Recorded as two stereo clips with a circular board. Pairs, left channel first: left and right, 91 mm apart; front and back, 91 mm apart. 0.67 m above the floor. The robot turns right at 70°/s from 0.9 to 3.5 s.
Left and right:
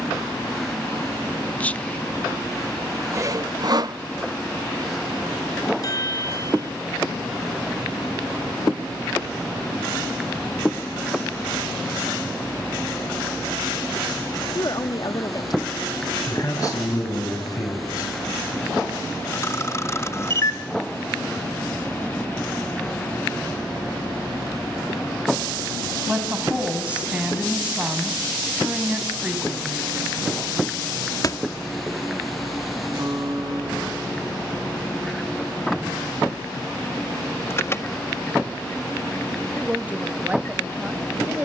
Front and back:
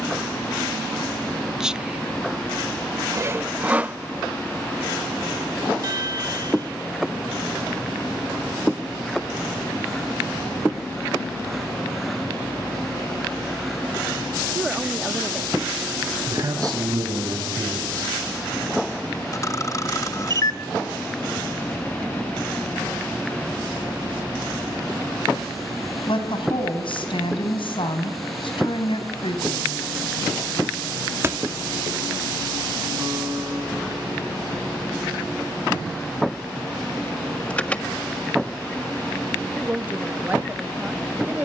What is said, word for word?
You were only a little bit. Perhaps a little bit. Let the whole stand in the sun, stirring it frequently. I will do it. I like it.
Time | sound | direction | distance
1.6 | whispering | 110° left | 0.5 m
3.1 | sawing | 135° right | 0.5 m
5.8 | a chime | 135° left | 6 m
14.6 | a woman speaking | 100° left | 0.9 m
16.3 | a man speaking | 135° left | 5.5 m
19.3 | a camera shutter | 40° left | 0.6 m
26.1 | a woman speaking | 15° right | 5 m
31.2 | a door slam | 125° left | 1.0 m
33.0 | a guitar | 130° right | 7.5 m
37.5 | an alarm | 65° left | 1.5 m
39.6 | a woman speaking | 140° right | 0.6 m